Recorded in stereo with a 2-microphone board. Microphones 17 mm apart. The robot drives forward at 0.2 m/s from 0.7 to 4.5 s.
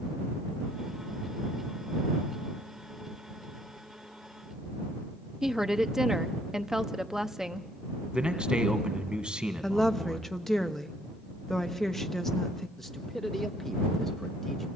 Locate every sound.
5.4 s a woman speaking: 30° right (ahead or behind), 0.9 m
8.1 s a man speaking: 80° right, 1.7 m
9.6 s a woman speaking: 25° left (ahead or behind), 1.0 m
12.8 s a man speaking: 20° left (ahead or behind), 1.4 m